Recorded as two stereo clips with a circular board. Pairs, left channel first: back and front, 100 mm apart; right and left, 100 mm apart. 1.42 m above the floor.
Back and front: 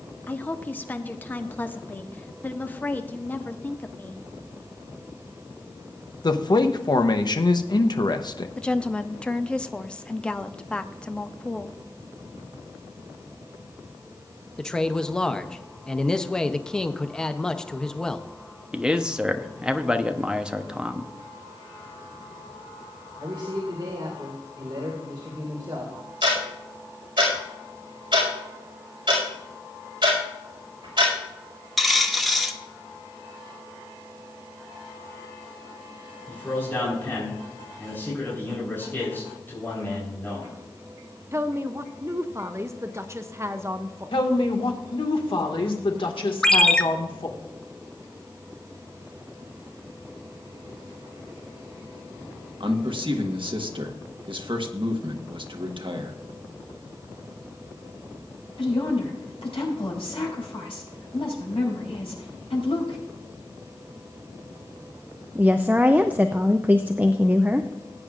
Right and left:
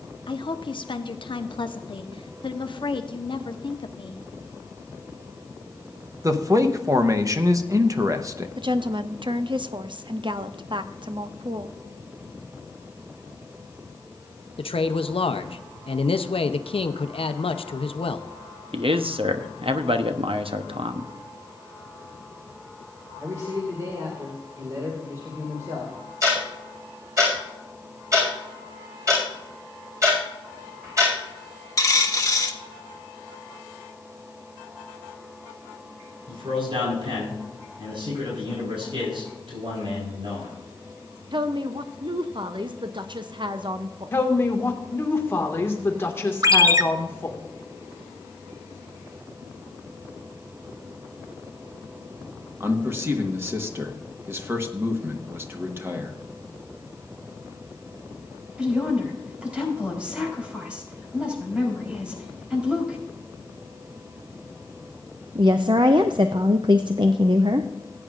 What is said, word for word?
I hope you spend your time pleasantly, but I'm afraid you never think of me. The flake formation is interesting. The gentleman turned his horse and galloped back to Montpool. The trade was large, and in this way the king could add much to his wealth. He is, sir. Everybody admires our Tom. I received the day after a letter from Mister Hume himself. He throws down the pen, and the secret of the universe is, to one man, known. Tell me what new follies the Duchess has on foot. Tell me what new follies the Duchess has on foot. On perceiving the sister, his first movement was to retire. And yonder, the temple of sacrifice, unless my memory is. And look. Yes, sir, I am, said Polly, pleased to think he knew her.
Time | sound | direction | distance
0.3 | a woman speaking | 110° right | 0.9 m
6.2 | a man speaking | 140° left | 0.8 m
8.6 | a woman speaking | 100° left | 0.6 m
14.6 | a man speaking | 100° right | 0.7 m
18.7 | a man speaking | 80° left | 0.8 m
23.2 | a man speaking | 40° left | 2 m
26.2 | ticking | 35° left | 4.5 m
31.8 | a dropped coin | 90° right | 1.1 m
36.3 | a man speaking | 110° left | 4 m
41.3 | a woman speaking | 60° left | 0.6 m
44.1 | a woman speaking | 155° right | 1.7 m
46.4 | a ringtone | 100° left | 0.6 m
52.6 | a man speaking | 25° left | 1.3 m
58.6 | a woman speaking | 170° left | 4 m
65.3 | a woman speaking | 70° left | 0.5 m